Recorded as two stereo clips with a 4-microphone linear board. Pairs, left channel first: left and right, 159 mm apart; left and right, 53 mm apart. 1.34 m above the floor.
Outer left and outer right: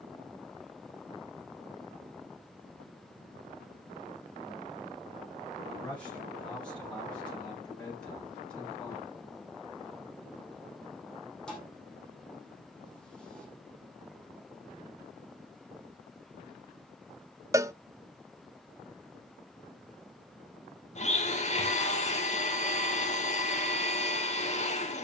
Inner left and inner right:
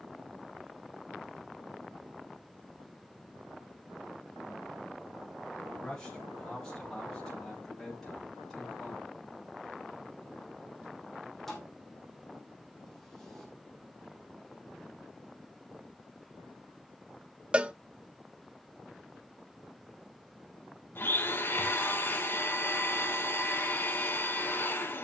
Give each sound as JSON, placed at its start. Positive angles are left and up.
{"t": 5.7, "sound": "a man speaking", "side_deg": 10, "distance_m": 9.0}
{"t": 11.5, "sound": "a thud", "side_deg": 5, "distance_m": 5.5}
{"t": 17.5, "sound": "a cowbell", "side_deg": -20, "distance_m": 0.6}
{"t": 20.9, "sound": "a blender", "side_deg": 45, "distance_m": 1.8}